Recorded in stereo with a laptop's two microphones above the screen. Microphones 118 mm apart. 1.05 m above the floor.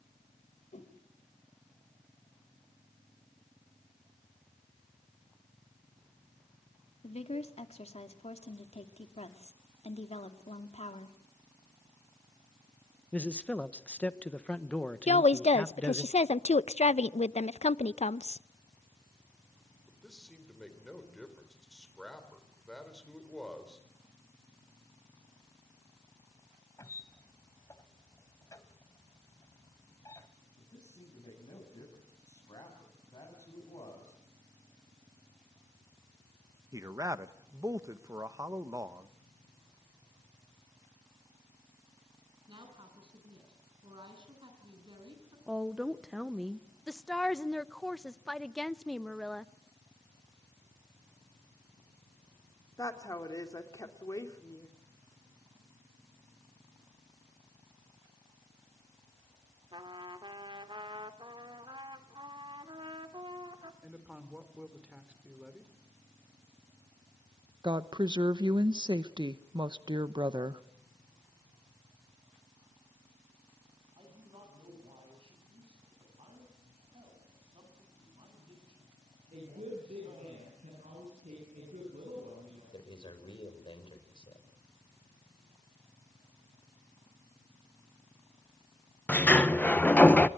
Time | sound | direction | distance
0.7 | a whoosh | 75° left (ahead or behind) | 3 m
7.0 | a woman speaking | 65° left (ahead or behind) | 2.5 m
13.1 | a man speaking | 10° left (ahead or behind) | 0.8 m
15.1 | a woman speaking | 70° left (ahead or behind) | 0.5 m
19.9 | a man speaking | 5° left (ahead or behind) | 3.5 m
26.8 | a squeak | 25° left (ahead or behind) | 2.5 m
30.6 | a man speaking | 40° left (ahead or behind) | 8 m
36.7 | a man speaking | 25° right (ahead or behind) | 1.2 m
42.5 | a woman speaking | 45° right (ahead or behind) | 9.5 m
45.5 | a woman speaking | 5° right (ahead or behind) | 0.8 m
46.9 | a woman speaking | 5° left (ahead or behind) | 0.5 m
52.8 | a woman speaking | 30° left (ahead or behind) | 3 m
59.7 | a trumpet | 45° right (ahead or behind) | 2 m
63.8 | a man speaking | 10° right (ahead or behind) | 4 m
67.6 | a woman speaking | 35° right (ahead or behind) | 0.8 m
74.0 | a man speaking | 50° right (ahead or behind) | 9 m
79.3 | a woman speaking | 80° right | 9.5 m
82.7 | a man speaking | 45° left (ahead or behind) | 5.5 m
89.1 | a sliding door | 15° left (ahead or behind) | 0.8 m